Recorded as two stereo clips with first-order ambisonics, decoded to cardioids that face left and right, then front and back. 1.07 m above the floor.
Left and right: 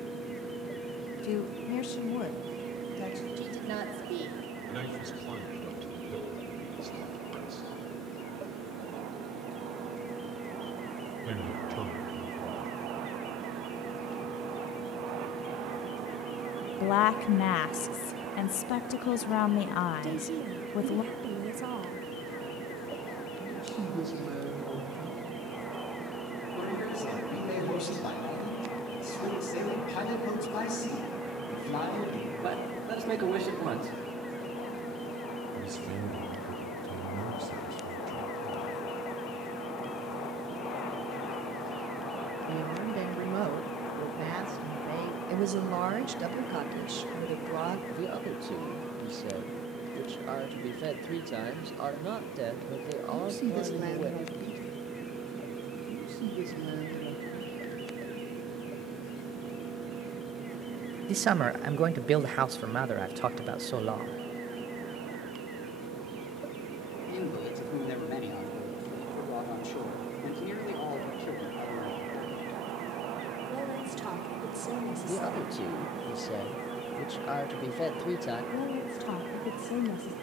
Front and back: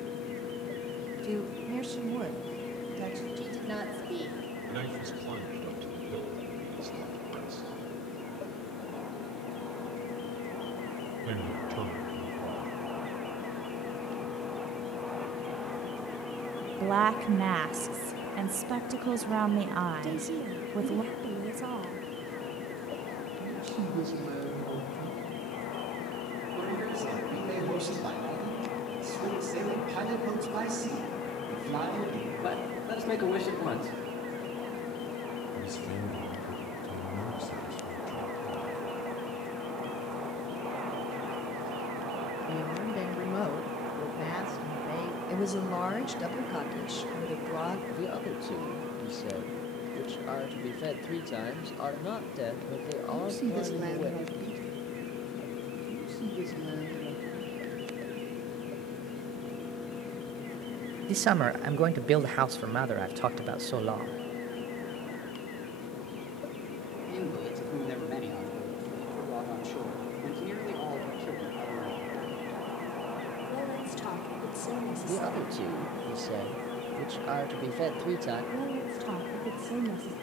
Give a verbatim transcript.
To Meerson Wood. Tachuji did not speak. The knife was plunged up to the hill and was left pressed. Clear your tongue. Black masks and spectacles round the eyes, with happy is all. Swift sailing pilot boats by sea, and flying in. But let us make a wish at once. This family Armed and remote, with vast and vague. It was a large double cottage with a broad. The other two, he said, which are to be fed three times, are not dead, but they are flying away. You see this land. This summer, I'm going to build a house for Mother I've talked about so long. The invalids, of whom there were many on board, were brought on shore, and nearly all were children of their own. Roland's talk would so necessary. The other two, he said, which are to be fed three times. Roland's talk would so necessary.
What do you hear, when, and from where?
1.2 s a woman speaking: 70° left, 1.2 m; by 3.3 s 155° left, 2 m
3.4 s a woman speaking: 95° right, 3.5 m
4.7 s a man speaking: 155° right, 5.5 m
11.2 s a man speaking: 160° right, 4 m
16.8 s a woman speaking: 120° left, 0.7 m
20.0 s a woman speaking: 130° right, 0.6 m
23.4 s a man speaking: 165° right, 7.5 m
26.6 s a man speaking: 130° left, 8.5 m
32.4 s a man speaking: 40° right, 2.5 m
35.5 s a man speaking: 30° right, 3 m
42.5 s a woman speaking: 55° right, 0.8 m
45.3 s a woman speaking: 70° right, 1.3 m
47.9 s a man speaking: 50° right, 0.8 m
53.1 s a man speaking: 125° right, 1.8 m
55.9 s a man speaking: 80° right, 1.7 m
61.1 s a man speaking: 140° right, 0.6 m
67.1 s a man speaking: 60° left, 2.5 m
73.5 s a woman speaking: 20° right, 3.5 m
75.0 s a man speaking: 165° left, 0.8 m
78.5 s a woman speaking: 115° left, 1.2 m